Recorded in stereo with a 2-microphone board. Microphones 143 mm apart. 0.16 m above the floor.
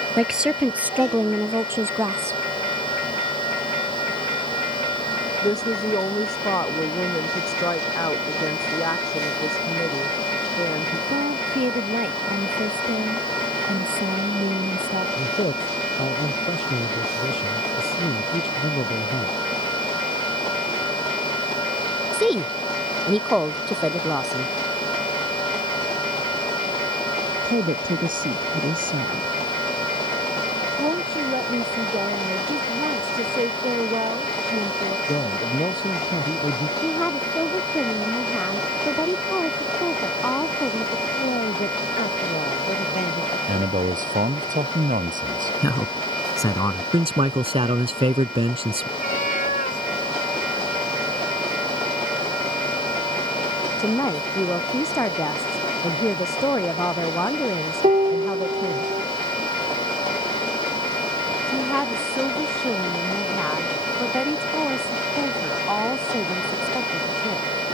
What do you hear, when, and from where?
0.2 s a woman speaking: 5° right (ahead or behind); by 2.4 s 20° right (ahead or behind)
5.4 s a woman speaking: 25° left (ahead or behind)
11.1 s a woman speaking: 65° right (ahead or behind)
15.2 s a man speaking: 45° left (ahead or behind)
22.1 s a woman speaking: centre (ahead or behind)
27.4 s a woman speaking: 80° right
30.8 s a woman speaking: 45° right (ahead or behind)
35.1 s a man speaking: 30° left (ahead or behind)
36.8 s a woman speaking: 15° left (ahead or behind)
41.1 s a woman speaking: 65° left (ahead or behind)
43.5 s a man speaking: 75° right (ahead or behind)
45.6 s a man speaking: 25° left (ahead or behind)
46.9 s a man speaking: 45° right (ahead or behind)
49.0 s a cat meowing: 70° left (ahead or behind)
53.8 s a woman speaking: 20° left (ahead or behind)
57.8 s a piano: 55° right (ahead or behind)
61.5 s a woman speaking: centre (ahead or behind)